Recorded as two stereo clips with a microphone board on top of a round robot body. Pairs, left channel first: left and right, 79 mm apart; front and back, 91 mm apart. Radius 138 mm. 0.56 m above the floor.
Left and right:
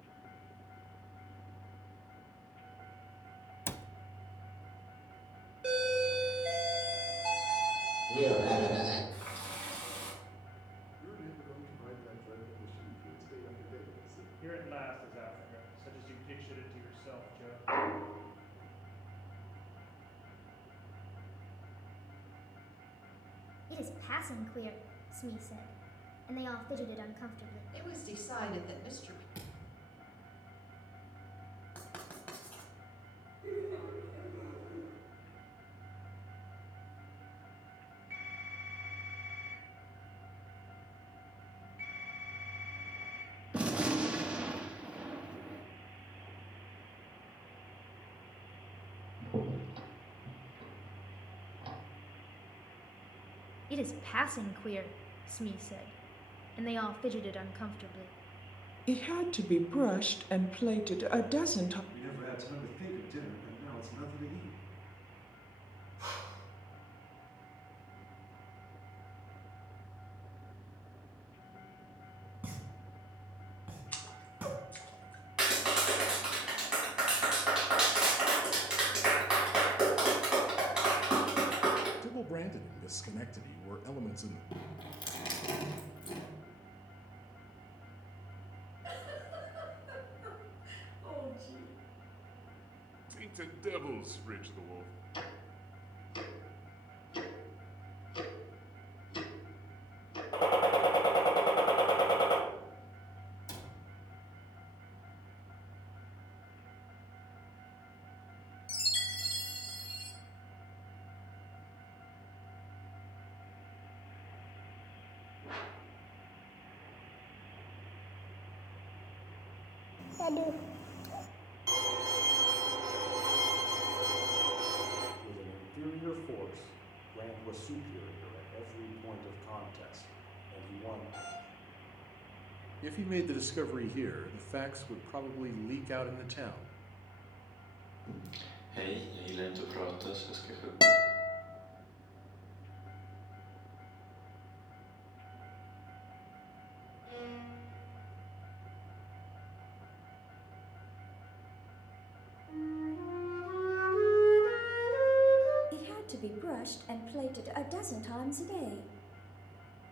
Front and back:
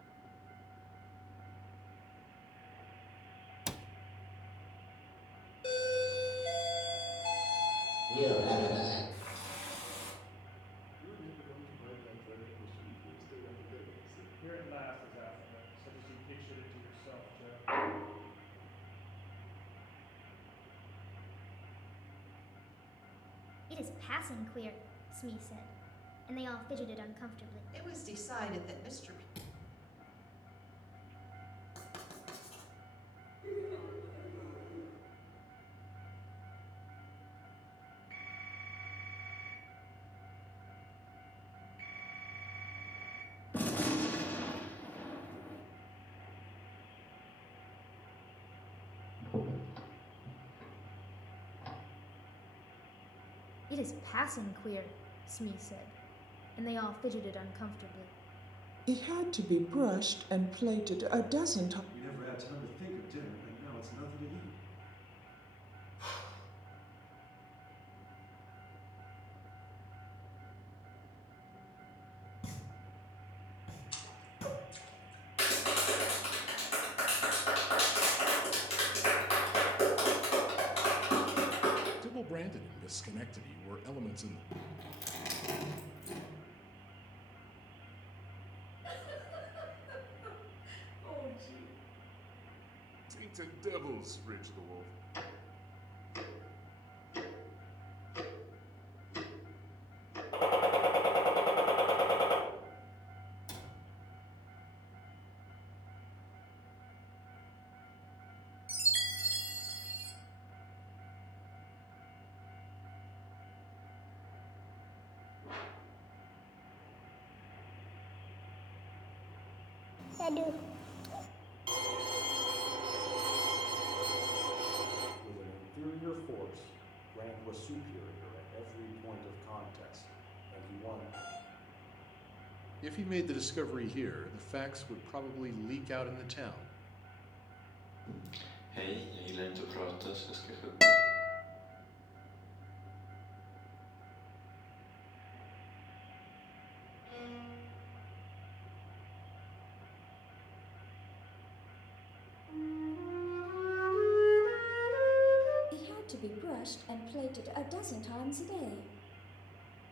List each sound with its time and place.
3.7 s a cupboard door: 100° left, 0.5 m
5.6 s a doorbell: 15° right, 2.5 m
9.1 s a running tap: 20° left, 5 m
11.0 s a man speaking: 35° left, 2.5 m
14.4 s a man speaking: 15° left, 1.5 m
17.7 s a clunk: 65° left, 0.9 m
23.7 s a woman speaking: 80° left, 1.3 m
27.7 s a woman speaking: 90° left, 2 m
29.4 s a thud: 35° left, 4 m
31.8 s writing: 20° left, 1.8 m
33.4 s laughter: 40° right, 4 m
38.1 s a phone ringing: 30° right, 4.5 m
43.5 s a gunshot: 40° right, 1.3 m
49.2 s a crack: 75° right, 1.3 m
53.7 s a woman speaking: 20° left, 0.9 m
58.9 s a woman speaking: 160° left, 0.8 m
61.9 s a man speaking: 30° left, 5 m
66.0 s breathing: 40° right, 4.5 m
72.4 s a pop: 20° right, 2.5 m
73.9 s a splash: 20° left, 1.8 m
75.4 s a clap: 10° right, 4.5 m
82.0 s a man speaking: 95° left, 1.2 m
84.5 s dripping: 60° left, 3 m
88.8 s a giggle: 35° right, 5 m
93.1 s a man speaking: 150° right, 0.9 m
95.1 s ticking: 65° left, 1.1 m
100.3 s a gunshot: 50° left, 1.8 m
103.5 s a cupboard door: 45° left, 2.5 m
108.7 s a chime: 110° left, 1.3 m
115.4 s a whoosh: 5° right, 5 m
120.0 s a child speaking: 85° left, 0.7 m
121.7 s a violin: 145° right, 0.7 m
125.2 s a man speaking: 50° left, 1.9 m
131.1 s a doorbell: 65° left, 4.5 m
132.8 s a man speaking: 105° right, 0.9 m
138.1 s singing: 55° right, 3 m
140.8 s a guitar: 85° left, 0.8 m
147.1 s a violin: 50° left, 4.5 m
152.5 s a flute: 50° left, 2.5 m
155.7 s a woman speaking: 30° left, 1.2 m